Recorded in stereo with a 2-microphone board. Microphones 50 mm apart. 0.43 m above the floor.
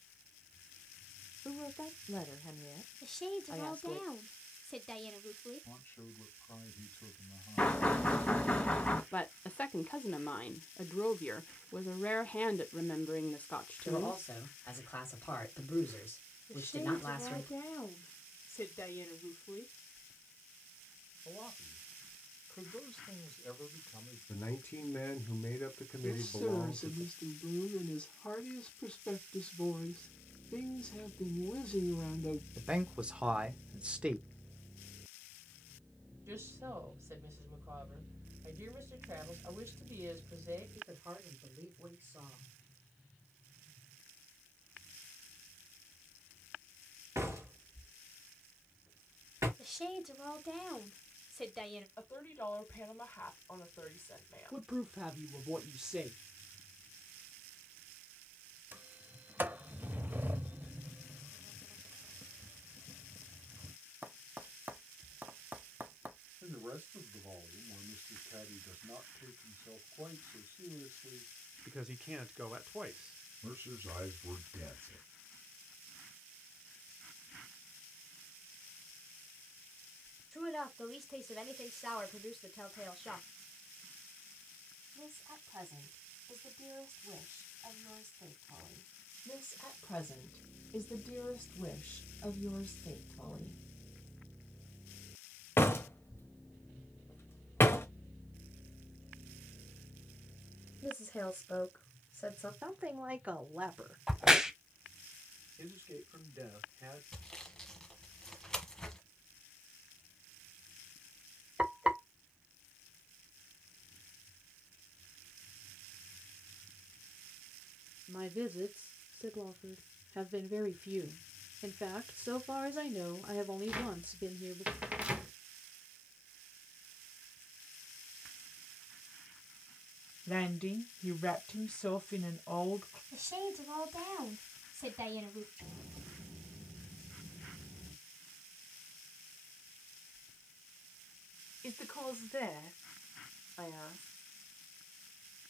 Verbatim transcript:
Who wrote that letter, Henriette? The shades are all down, said Diana ruefully. Aunt showed what pride he took in the house. But a second cousin of mine, a Drovier, was a rare hand at remembering the Scotch tune. There were also, as a class apart, the Bruisers, the which did not last right down, said Diana ruefully. Philosophy. Could those things ever become as... The nineteen men who made up the committee yes, belonged sir, to... Yes, said Mister Bloom in his heartiest prospectus voice. Things have been whizzing around the... The bank was high and steep. Just so, said Missus McCawber. My dear Mister Travers, I wish to be as prosaic. He could hardly believe what he saw. The shades are all down, said Diana. A thirty dollar Panama hat on a thirty cent man. What proof have you of what you say? In the rest of the volume, where Mister Caddy does not take himself quite so seriously, because he can't go at twice. Mercer's eyes were dancing. True enough, the least taste of anything sour produced the telltale shock. This at present is the dearest wish of yours faithfully. This at present is the dearest wish of yours faithfully. Missus Hale spoke, said something like a leper. His escape from death had... My visits, said Lawford, have been very few. In fact, so far as I know, I have only once been here before. Landing, he wrapped himself in an old... The shades are all down, said Diana Ruth. Is the cause there? I asked.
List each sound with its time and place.
1.4 s a woman speaking: 25° left (ahead or behind), 0.9 m
3.0 s a woman speaking: 10° left (ahead or behind), 0.9 m
5.6 s a man speaking: 45° left (ahead or behind), 2.5 m
7.6 s knocking: 20° left (ahead or behind), 2.5 m
9.1 s a woman speaking: 30° left (ahead or behind), 0.9 m
13.8 s a man speaking: 50° left (ahead or behind), 2.5 m
16.5 s a woman speaking: 55° left (ahead or behind), 2.0 m
21.2 s a man speaking: 10° left (ahead or behind), 1.8 m
24.3 s a man speaking: 40° left (ahead or behind), 1.2 m
26.0 s a woman speaking: 20° left (ahead or behind), 1.4 m
32.6 s a man speaking: 20° right (ahead or behind), 0.9 m
36.3 s a woman speaking: 65° right (ahead or behind), 3 m
40.8 s a woman speaking: 50° right (ahead or behind), 2.5 m
47.1 s a door slam: 70° right (ahead or behind), 3.5 m
49.6 s a woman speaking: 5° right (ahead or behind), 1.8 m
52.0 s a woman speaking: 45° left (ahead or behind), 2.5 m
54.5 s a woman speaking: 15° right (ahead or behind), 1.0 m
58.7 s a sliding door: 40° right (ahead or behind), 0.6 m
64.0 s tapping: 35° right (ahead or behind), 0.7 m
66.4 s a man speaking: 55° right (ahead or behind), 2.5 m
71.7 s a man speaking: 15° right (ahead or behind), 0.8 m
73.4 s a man speaking: 50° right (ahead or behind), 3 m
80.3 s a woman speaking: centre (ahead or behind), 1.7 m
85.0 s a woman speaking: 60° right (ahead or behind), 3 m
89.2 s a woman speaking: 35° left (ahead or behind), 1.7 m
95.6 s a door slam: 50° left (ahead or behind), 1.2 m
100.8 s a woman speaking: 20° left (ahead or behind), 1.9 m
102.6 s a woman speaking: 30° right (ahead or behind), 1.1 m
104.1 s a crack: 10° right (ahead or behind), 0.8 m
105.6 s a man speaking: 60° right (ahead or behind), 2.5 m
107.1 s sawing: 10° left (ahead or behind), 1.3 m
111.6 s frying: 20° right (ahead or behind), 1.5 m
118.1 s a woman speaking: 35° right (ahead or behind), 1.3 m
123.7 s a cupboard door: 25° right (ahead or behind), 1.1 m
130.3 s a woman speaking: 20° left (ahead or behind), 1.7 m
133.1 s a woman speaking: 70° right (ahead or behind), 3.5 m
135.6 s an explosion: 30° right (ahead or behind), 2 m
141.6 s a woman speaking: 40° left (ahead or behind), 1.1 m